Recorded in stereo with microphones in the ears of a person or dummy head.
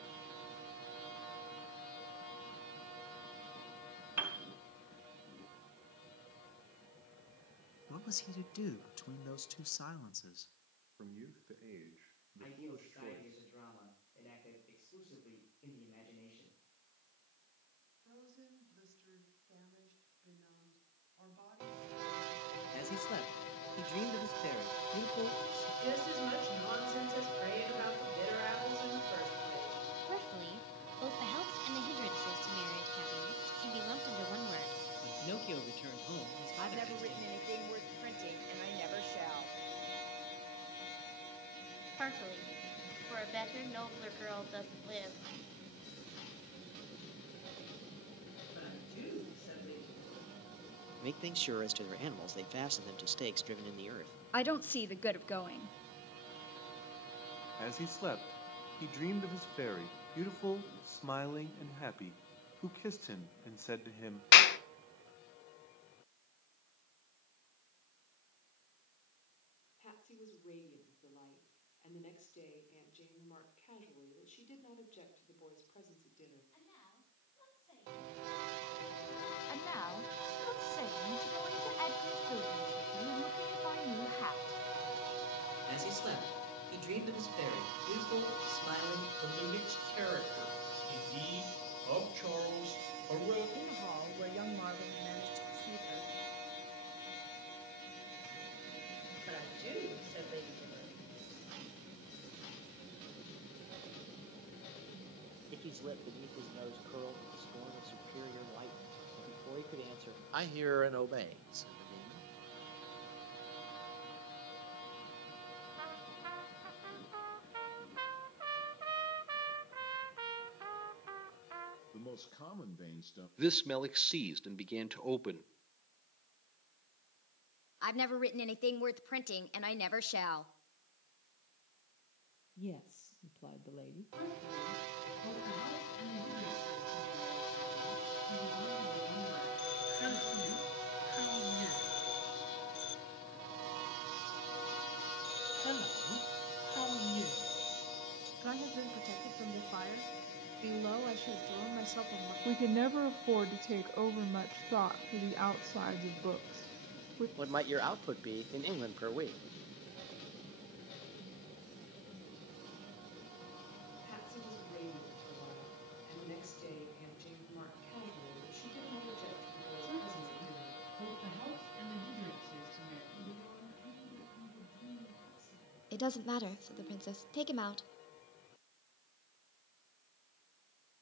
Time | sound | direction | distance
4.2 | a piano | 10° right (ahead or behind) | 2.5 m
7.9 | a man speaking | 75° left (ahead or behind) | 0.9 m
11.0 | a man speaking | 60° right (ahead or behind) | 1.8 m
12.4 | a man speaking | 40° left (ahead or behind) | 6 m
18.1 | a woman speaking | 75° right (ahead or behind) | 7.5 m
22.7 | a man speaking | 40° left (ahead or behind) | 1.1 m
25.8 | a woman speaking | 65° right (ahead or behind) | 5 m
30.1 | a woman speaking | 35° right (ahead or behind) | 1.1 m
35.0 | a man speaking | 50° left (ahead or behind) | 1.0 m
36.6 | a woman speaking | 55° right (ahead or behind) | 0.7 m
42.0 | a woman speaking | centre (ahead or behind) | 2.5 m
48.5 | a woman speaking | 80° left | 8.5 m
51.0 | a man speaking | 25° right (ahead or behind) | 0.7 m
54.3 | a woman speaking | 15° left (ahead or behind) | 0.8 m
57.6 | a man speaking | 10° left (ahead or behind) | 0.9 m
64.3 | a clap | 65° left (ahead or behind) | 0.8 m
69.8 | a woman speaking | 35° left (ahead or behind) | 4 m
76.5 | a woman speaking | 25° left (ahead or behind) | 9 m
79.5 | a woman speaking | 10° left (ahead or behind) | 1.5 m
85.7 | a man speaking | 85° right | 5.5 m
89.2 | a man speaking | 75° right (ahead or behind) | 6.5 m
93.5 | a woman speaking | 60° right (ahead or behind) | 1.9 m
99.3 | a woman speaking | 25° right (ahead or behind) | 5.5 m
105.5 | a man speaking | 30° right (ahead or behind) | 1.3 m
110.3 | a man speaking | 85° right | 0.9 m
115.8 | a trumpet | 25° right (ahead or behind) | 0.8 m
121.9 | a man speaking | 25° left (ahead or behind) | 1.0 m
123.4 | a man speaking | 5° right (ahead or behind) | 0.7 m
127.8 | a woman speaking | 75° left (ahead or behind) | 0.8 m
132.6 | a woman speaking | 30° left (ahead or behind) | 0.9 m
134.1 | a woman speaking | 70° left (ahead or behind) | 9 m
139.6 | a man speaking | 55° left (ahead or behind) | 0.6 m
145.2 | a man speaking | 25° left (ahead or behind) | 0.6 m
148.4 | a woman speaking | 70° right (ahead or behind) | 1.4 m
152.4 | a woman speaking | 60° right (ahead or behind) | 0.7 m
157.4 | a man speaking | 20° right (ahead or behind) | 0.7 m
164.0 | a woman speaking | 45° left (ahead or behind) | 6 m
169.8 | a woman speaking | 40° right (ahead or behind) | 8 m
173.1 | a woman speaking | 65° left (ahead or behind) | 9.5 m
175.9 | a woman speaking | 30° left (ahead or behind) | 0.8 m